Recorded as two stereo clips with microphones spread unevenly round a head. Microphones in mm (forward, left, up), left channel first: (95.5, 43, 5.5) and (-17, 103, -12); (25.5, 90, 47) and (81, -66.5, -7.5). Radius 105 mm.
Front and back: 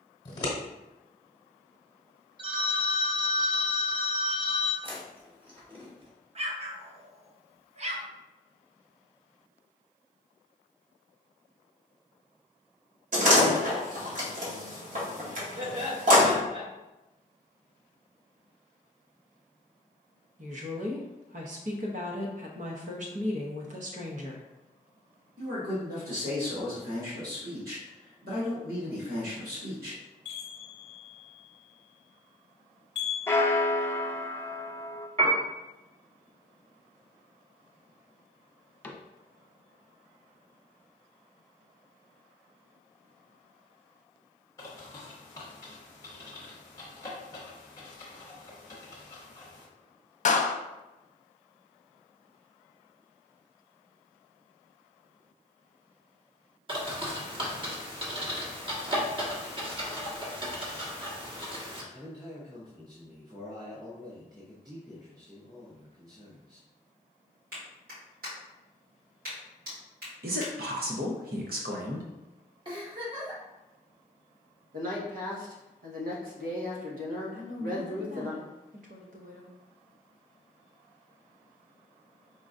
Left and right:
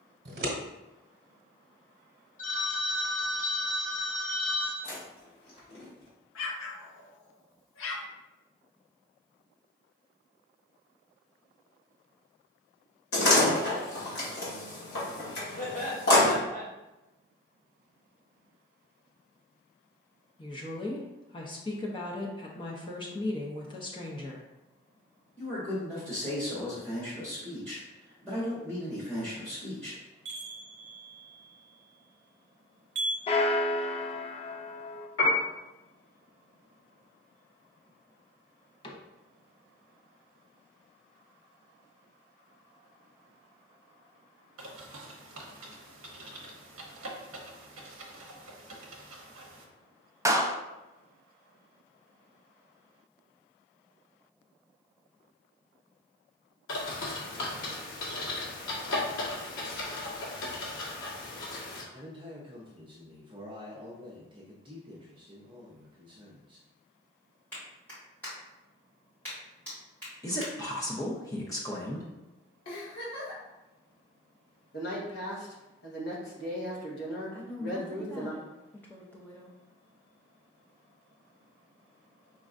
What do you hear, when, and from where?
0.2 s scissors: 50° right, 1.2 m
2.4 s a phone ringing: 100° left, 1.1 m
4.8 s chewing: 105° left, 2.5 m
6.3 s an explosion: 130° left, 0.6 m
13.1 s a door slam: 135° left, 1.8 m
15.6 s laughter: 165° left, 2 m
20.4 s a woman speaking: 175° right, 0.6 m
25.4 s a man speaking: 165° right, 1.7 m
30.2 s a chime: 65° right, 0.9 m
33.3 s a bell: 45° left, 0.6 m
35.2 s a piano: 110° left, 1.9 m
38.8 s a cupboard door: 50° left, 1.0 m
44.6 s a bird: 95° right, 0.8 m
50.2 s a clap: straight ahead, 0.7 m
56.7 s a bird: 105° left, 1.5 m
61.9 s a man speaking: 135° right, 0.6 m
67.5 s a clap: 170° right, 2 m
70.2 s a man speaking: 175° right, 0.7 m
72.7 s a giggle: 100° left, 1.7 m
74.7 s a man speaking: 155° left, 1.4 m
77.3 s a woman speaking: 165° right, 0.6 m